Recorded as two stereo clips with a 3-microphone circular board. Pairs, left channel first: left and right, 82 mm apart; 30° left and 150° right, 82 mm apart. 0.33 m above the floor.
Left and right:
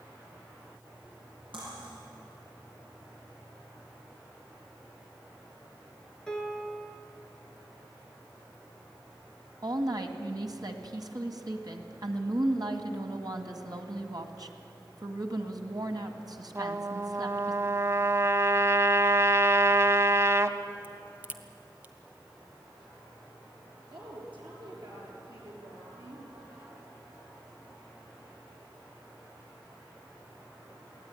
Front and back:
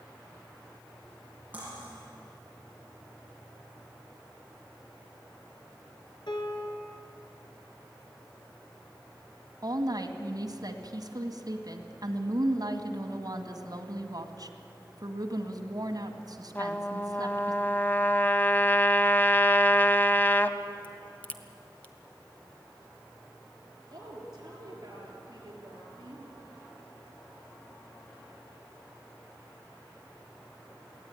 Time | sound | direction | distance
1.5 | cutlery clinking | 80° right | 7.5 m
6.3 | a piano | 10° left | 2.5 m
9.6 | a woman speaking | 120° right | 2 m
16.6 | a trumpet | 35° right | 0.8 m
20.8 | a crack | 30° right | 1.3 m
23.9 | a woman speaking | 110° right | 7 m